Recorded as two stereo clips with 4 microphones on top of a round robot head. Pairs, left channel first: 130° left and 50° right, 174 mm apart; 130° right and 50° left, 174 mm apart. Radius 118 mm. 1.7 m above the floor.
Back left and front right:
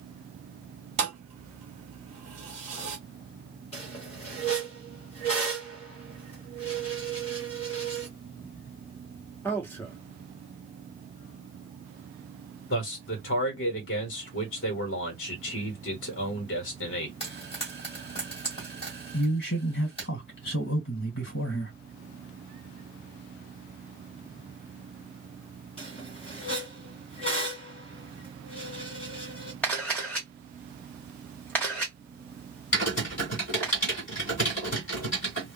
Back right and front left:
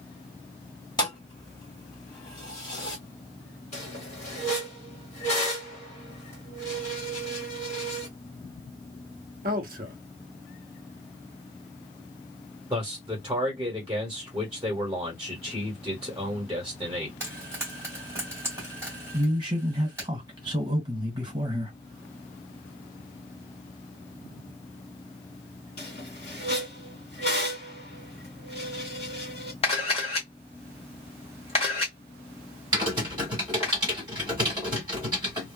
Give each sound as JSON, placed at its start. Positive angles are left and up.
{"t": 1.0, "sound": "a thud", "azimuth_deg": -75, "distance_m": 1.3}
{"t": 3.7, "sound": "a squeak", "azimuth_deg": -175, "distance_m": 1.4}
{"t": 9.4, "sound": "a man speaking", "azimuth_deg": 60, "distance_m": 0.6}
{"t": 12.7, "sound": "a man speaking", "azimuth_deg": 120, "distance_m": 1.0}
{"t": 17.2, "sound": "frying", "azimuth_deg": 115, "distance_m": 1.5}
{"t": 19.1, "sound": "a man speaking", "azimuth_deg": 115, "distance_m": 1.4}
{"t": 25.8, "sound": "a squeak", "azimuth_deg": -175, "distance_m": 1.9}
{"t": 29.6, "sound": "a camera shutter", "azimuth_deg": -155, "distance_m": 0.8}
{"t": 32.7, "sound": "typing on a keyboard", "azimuth_deg": 110, "distance_m": 1.8}